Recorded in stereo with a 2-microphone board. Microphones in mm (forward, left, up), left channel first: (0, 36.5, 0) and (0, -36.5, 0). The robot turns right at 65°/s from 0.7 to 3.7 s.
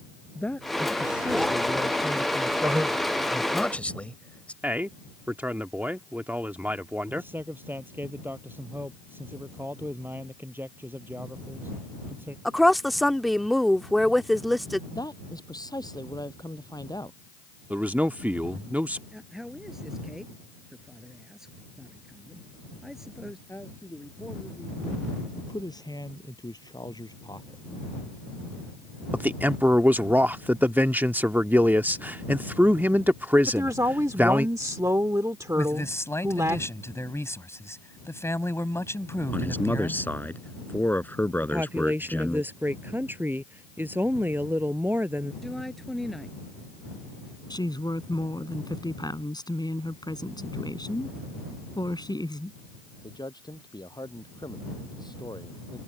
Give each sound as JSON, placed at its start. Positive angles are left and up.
{"t": 0.3, "sound": "a woman speaking", "azimuth_deg": 165}
{"t": 2.6, "sound": "a man speaking", "side_deg": -45}
{"t": 4.6, "sound": "a man speaking", "side_deg": -25}
{"t": 7.2, "sound": "a man speaking", "side_deg": -30}
{"t": 12.4, "sound": "a woman speaking", "side_deg": 0}
{"t": 14.9, "sound": "a woman speaking", "side_deg": 65}
{"t": 17.7, "sound": "a man speaking", "side_deg": -20}
{"t": 19.1, "sound": "a man speaking", "side_deg": -5}
{"t": 23.5, "sound": "a man speaking", "side_deg": 35}
{"t": 25.4, "sound": "a man speaking", "side_deg": 70}
{"t": 29.1, "sound": "a man speaking", "side_deg": -25}
{"t": 33.5, "sound": "a woman speaking", "side_deg": -50}
{"t": 35.6, "sound": "a man speaking", "side_deg": 40}
{"t": 39.3, "sound": "a man speaking", "side_deg": 25}
{"t": 41.4, "sound": "a woman speaking", "side_deg": -30}
{"t": 45.4, "sound": "a woman speaking", "side_deg": 0}
{"t": 47.5, "sound": "a woman speaking", "side_deg": 75}
{"t": 53.0, "sound": "a man speaking", "side_deg": 80}